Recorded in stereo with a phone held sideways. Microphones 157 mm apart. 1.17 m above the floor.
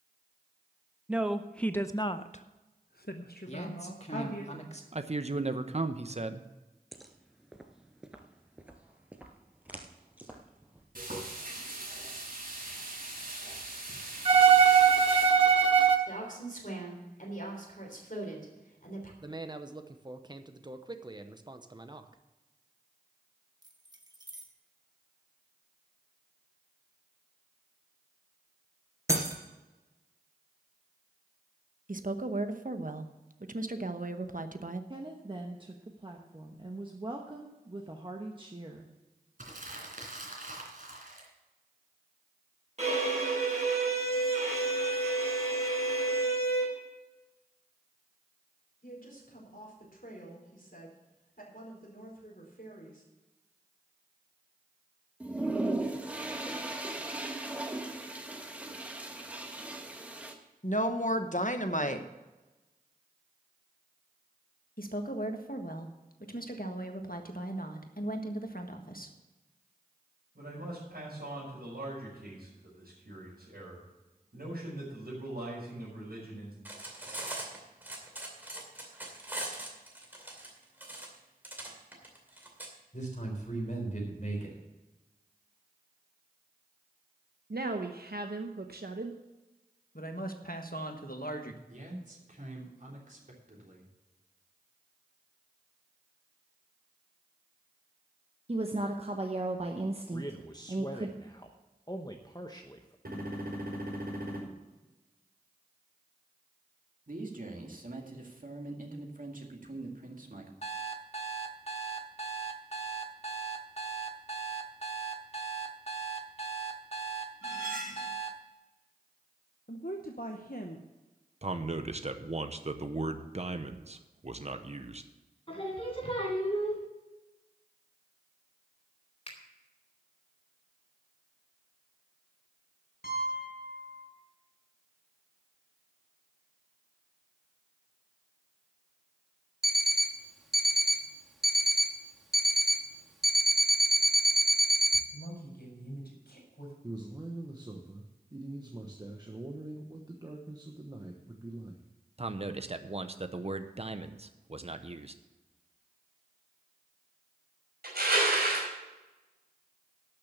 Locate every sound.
1.1 s a woman speaking: 10° right (ahead or behind), 0.9 m; by 4.5 s 70° left (ahead or behind), 1.5 m
3.5 s a man speaking: 45° left (ahead or behind), 1.9 m
4.9 s a man speaking: 45° right (ahead or behind), 0.8 m
6.9 s footsteps: centre (ahead or behind), 1.3 m; by 10.8 s 10° right (ahead or behind), 2.5 m
10.9 s frying: 70° right (ahead or behind), 5.5 m
14.2 s a violin: 35° right (ahead or behind), 1.2 m
16.1 s a woman speaking: 60° left (ahead or behind), 3.5 m
19.2 s a man speaking: 25° right (ahead or behind), 0.9 m
23.6 s keys jangling: 25° right (ahead or behind), 1.2 m
29.1 s breaking glass: 20° right (ahead or behind), 2.5 m
31.9 s a woman speaking: 60° right (ahead or behind), 0.9 m
34.9 s a woman speaking: 30° right (ahead or behind), 1.0 m
39.4 s crumpling: 60° right (ahead or behind), 3 m
42.8 s a violin: 45° right (ahead or behind), 6 m
48.8 s a woman speaking: 65° left (ahead or behind), 4.5 m
55.2 s a toilet flushing: 10° right (ahead or behind), 1.2 m
60.6 s a woman speaking: 55° left (ahead or behind), 1.0 m
64.8 s a woman speaking: 70° left (ahead or behind), 1.5 m
70.3 s a man speaking: 85° right, 6 m
76.7 s cutlery clinking: 10° right (ahead or behind), 2.5 m
82.9 s a man speaking: 50° left (ahead or behind), 4 m
87.5 s a woman speaking: 80° right, 0.8 m
90.0 s a man speaking: 65° left (ahead or behind), 1.4 m
91.7 s a man speaking: 55° right (ahead or behind), 3.5 m
98.5 s a woman speaking: 40° right (ahead or behind), 0.9 m
100.1 s a man speaking: 25° left (ahead or behind), 0.9 m
103.0 s a gunshot: 80° right, 5.5 m
107.1 s a man speaking: 60° right (ahead or behind), 2 m
110.6 s an alarm clock: 40° left (ahead or behind), 0.9 m
117.4 s cutlery clinking: 70° right (ahead or behind), 4 m
119.7 s a woman speaking: 65° left (ahead or behind), 0.9 m
121.4 s a man speaking: 45° right (ahead or behind), 0.9 m
125.5 s singing: 35° left (ahead or behind), 2.5 m
129.3 s a finger snap: 40° left (ahead or behind), 2.5 m
133.0 s a piano: 75° left (ahead or behind), 4.5 m
139.6 s an alarm clock: centre (ahead or behind), 1.1 m
145.1 s a woman speaking: 85° left, 5 m
146.8 s a man speaking: 25° right (ahead or behind), 1.1 m
152.2 s a man speaking: 40° right (ahead or behind), 0.8 m
157.8 s crushing: 85° right, 5.5 m